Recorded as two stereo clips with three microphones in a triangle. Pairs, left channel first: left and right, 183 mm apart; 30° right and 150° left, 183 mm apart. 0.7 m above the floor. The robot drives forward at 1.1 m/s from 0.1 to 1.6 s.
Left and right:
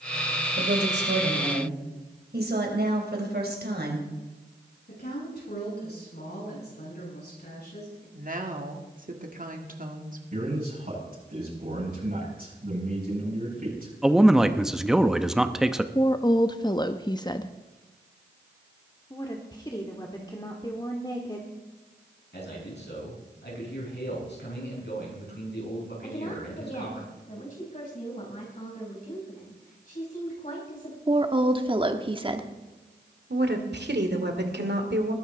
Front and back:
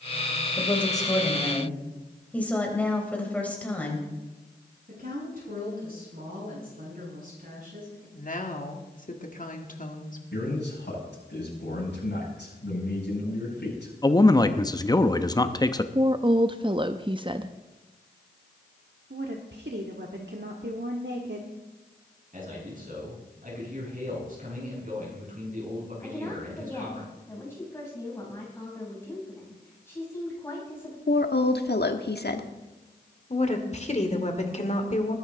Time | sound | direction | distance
0.6 | a woman speaking | 90° right | 3 m
4.9 | a woman speaking | 115° left | 8.5 m
8.2 | a woman speaking | 60° right | 2.0 m
10.3 | a man speaking | 50° right | 8 m
14.0 | a man speaking | 5° right | 0.7 m
15.9 | a woman speaking | 125° left | 0.5 m
19.1 | a woman speaking | 155° left | 1.4 m
22.3 | a man speaking | 110° left | 6 m
26.0 | a woman speaking | 45° left | 4 m
31.1 | a woman speaking | 30° right | 1.2 m
33.3 | a woman speaking | 80° right | 2 m